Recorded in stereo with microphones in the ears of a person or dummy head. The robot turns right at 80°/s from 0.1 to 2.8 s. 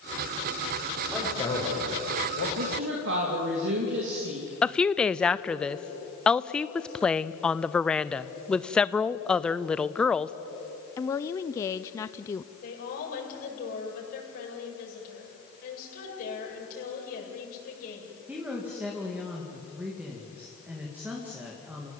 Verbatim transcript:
A few days after this, Elsie was playing on the veranda with several other little girls. And will you engage not to do... They all went to the door with their friendly visitor and stood there until he had reached the gate. He rode steadily on for three days, and at sunset on the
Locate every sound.
1.1 s a man speaking: centre (ahead or behind), 6.5 m; by 2.5 s 70° left (ahead or behind), 6.5 m
2.6 s a woman speaking: 85° right, 3 m; by 4.5 s 75° right (ahead or behind), 3 m
4.6 s a woman speaking: 10° left (ahead or behind), 0.6 m
11.0 s a woman speaking: 20° left (ahead or behind), 0.6 m
12.6 s a woman speaking: 55° left (ahead or behind), 8 m
18.3 s a woman speaking: 10° right (ahead or behind), 2.5 m